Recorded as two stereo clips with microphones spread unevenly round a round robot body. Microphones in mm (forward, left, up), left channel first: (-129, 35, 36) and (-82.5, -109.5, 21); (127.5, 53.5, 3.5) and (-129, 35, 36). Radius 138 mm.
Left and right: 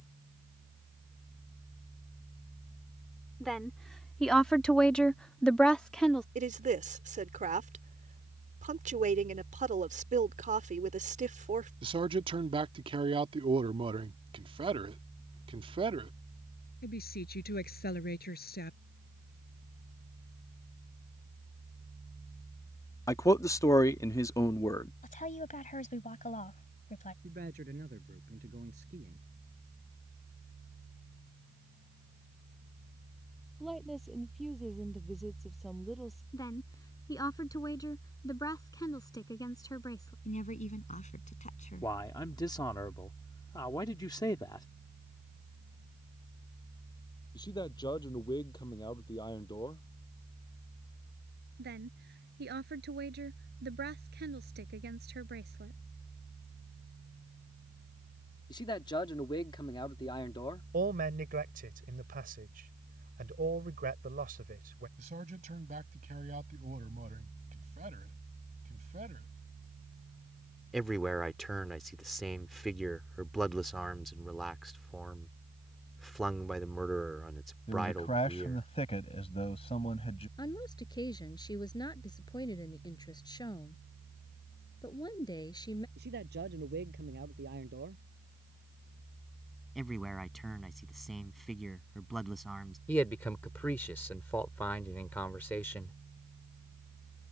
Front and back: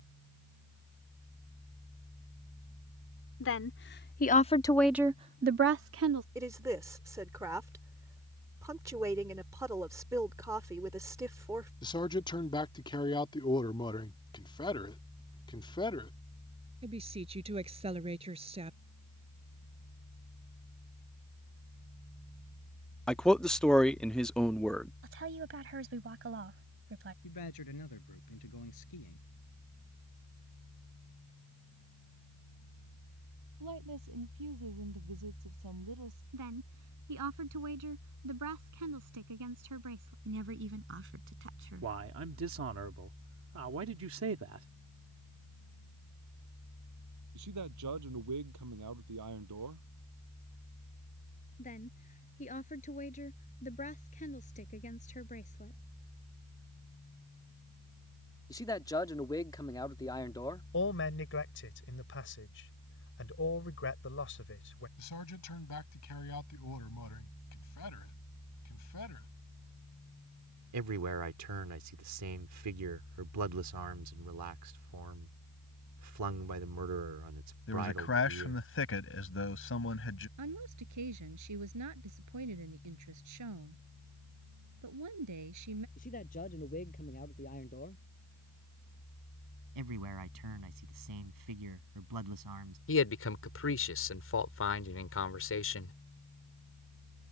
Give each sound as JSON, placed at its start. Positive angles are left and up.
{"t": 3.4, "sound": "a woman speaking", "azimuth_deg": 15}
{"t": 6.3, "sound": "a woman speaking", "azimuth_deg": -95}
{"t": 11.8, "sound": "a man speaking", "azimuth_deg": -50}
{"t": 16.8, "sound": "a woman speaking", "azimuth_deg": 115}
{"t": 23.1, "sound": "a man speaking", "azimuth_deg": 65}
{"t": 25.0, "sound": "a woman speaking", "azimuth_deg": 145}
{"t": 27.2, "sound": "a man speaking", "azimuth_deg": -15}
{"t": 33.6, "sound": "a woman speaking", "azimuth_deg": -165}
{"t": 36.3, "sound": "a woman speaking", "azimuth_deg": 175}
{"t": 40.2, "sound": "a woman speaking", "azimuth_deg": 145}
{"t": 41.8, "sound": "a man speaking", "azimuth_deg": 170}
{"t": 47.4, "sound": "a man speaking", "azimuth_deg": 170}
{"t": 51.6, "sound": "a woman speaking", "azimuth_deg": -60}
{"t": 58.5, "sound": "a man speaking", "azimuth_deg": 55}
{"t": 60.7, "sound": "a man speaking", "azimuth_deg": -40}
{"t": 65.0, "sound": "a man speaking", "azimuth_deg": -15}
{"t": 70.7, "sound": "a man speaking", "azimuth_deg": -160}
{"t": 77.7, "sound": "a man speaking", "azimuth_deg": 40}
{"t": 80.4, "sound": "a woman speaking", "azimuth_deg": 170}
{"t": 86.0, "sound": "a man speaking", "azimuth_deg": -60}
{"t": 89.8, "sound": "a man speaking", "azimuth_deg": -165}
{"t": 92.9, "sound": "a man speaking", "azimuth_deg": 25}